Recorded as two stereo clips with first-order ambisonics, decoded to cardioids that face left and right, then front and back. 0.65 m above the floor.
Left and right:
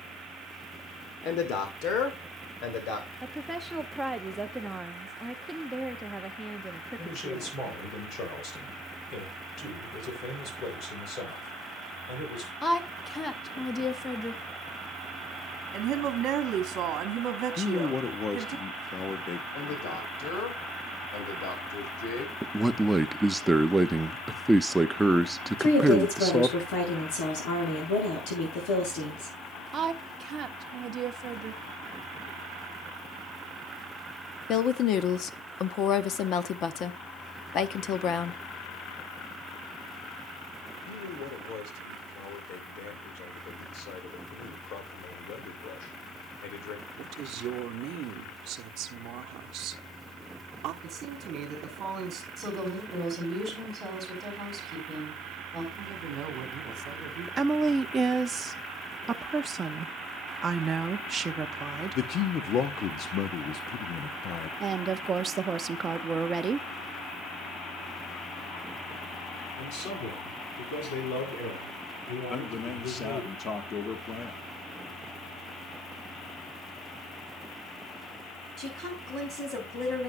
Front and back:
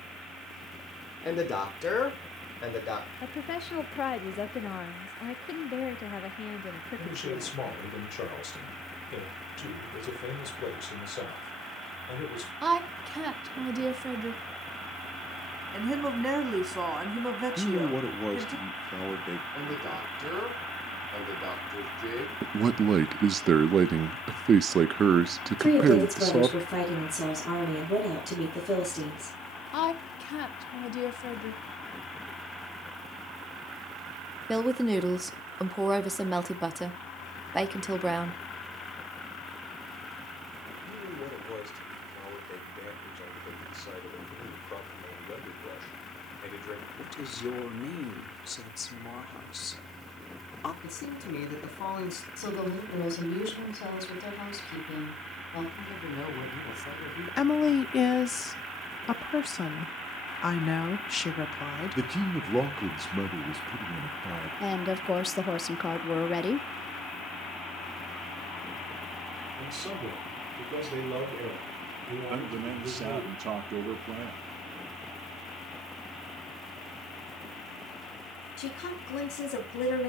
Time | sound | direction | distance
1.2 | a man speaking | 65° left | 1.7 m
3.2 | a woman speaking | 10° right | 0.7 m
7.0 | a man speaking | 40° left | 3.5 m
12.6 | a woman speaking | 145° left | 0.9 m
15.7 | a woman speaking | 110° right | 1.3 m
17.6 | a man speaking | 85° left | 0.6 m
19.5 | a man speaking | 85° left | 5 m
22.4 | a man speaking | 170° right | 0.5 m
25.6 | a woman speaking | 75° left | 8 m
29.7 | a woman speaking | 30° right | 1.2 m
34.5 | a woman speaking | 100° left | 0.7 m
40.9 | a man speaking | 60° left | 2.5 m
47.0 | a woman speaking | 50° right | 1.2 m
50.8 | a man speaking | 30° right | 4.5 m
52.4 | a woman speaking | 15° right | 5 m
55.8 | a man speaking | 55° right | 1.8 m
57.4 | a woman speaking | 35° right | 0.6 m
62.0 | a man speaking | 95° left | 0.7 m
64.6 | a woman speaking | 55° right | 0.5 m
69.6 | a man speaking | 100° left | 8 m
72.3 | a man speaking | 145° left | 1.2 m
78.6 | a woman speaking | 25° left | 6 m